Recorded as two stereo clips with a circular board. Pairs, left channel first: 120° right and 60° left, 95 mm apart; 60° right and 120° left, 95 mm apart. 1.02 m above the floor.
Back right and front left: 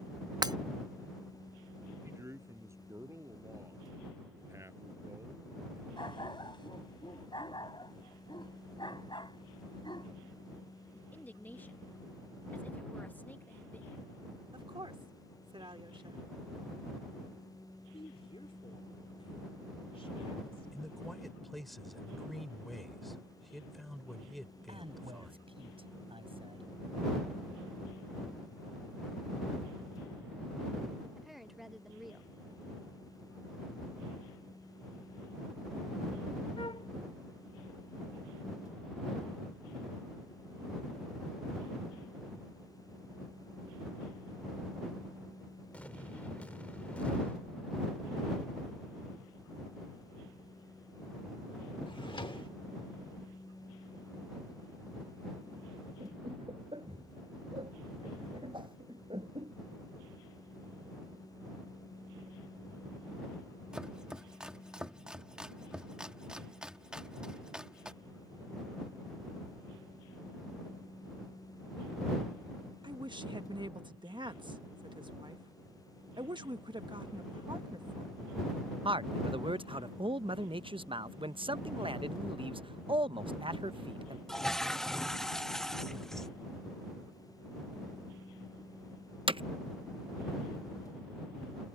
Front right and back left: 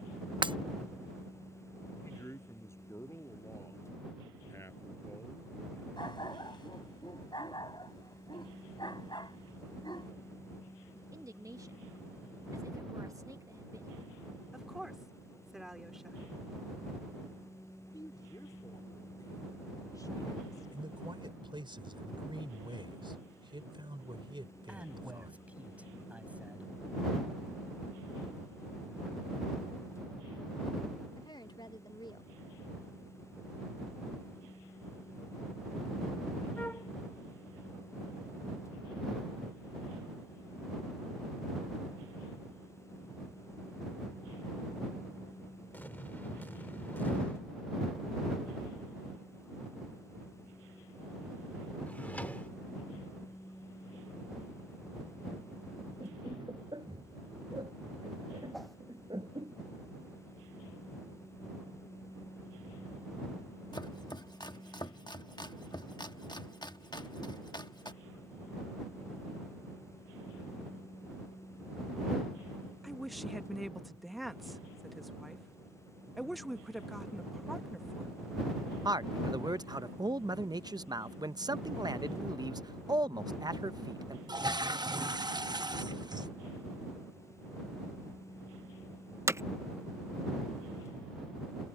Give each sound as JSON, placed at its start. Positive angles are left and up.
{"t": 0.4, "sound": "breaking glass", "azimuth_deg": 100}
{"t": 2.0, "sound": "a man speaking", "azimuth_deg": 0}
{"t": 6.0, "sound": "a dog barking", "azimuth_deg": -90}
{"t": 10.9, "sound": "a woman speaking", "azimuth_deg": 170}
{"t": 14.5, "sound": "a woman speaking", "azimuth_deg": 35}
{"t": 17.8, "sound": "a woman speaking", "azimuth_deg": -110}
{"t": 20.7, "sound": "a man speaking", "azimuth_deg": 150}
{"t": 24.7, "sound": "a man speaking", "azimuth_deg": 45}
{"t": 31.2, "sound": "a woman speaking", "azimuth_deg": -30}
{"t": 36.6, "sound": "a flute", "azimuth_deg": -130}
{"t": 45.7, "sound": "an explosion", "azimuth_deg": -75}
{"t": 51.9, "sound": "a drawer", "azimuth_deg": -130}
{"t": 56.0, "sound": "laughter", "azimuth_deg": 80}
{"t": 58.5, "sound": "a whoosh", "azimuth_deg": 30}
{"t": 63.7, "sound": "chopping", "azimuth_deg": -20}
{"t": 72.8, "sound": "a woman speaking", "azimuth_deg": 30}
{"t": 78.8, "sound": "a man speaking", "azimuth_deg": 80}
{"t": 84.3, "sound": "a toilet flushing", "azimuth_deg": 155}
{"t": 89.3, "sound": "hammering", "azimuth_deg": 60}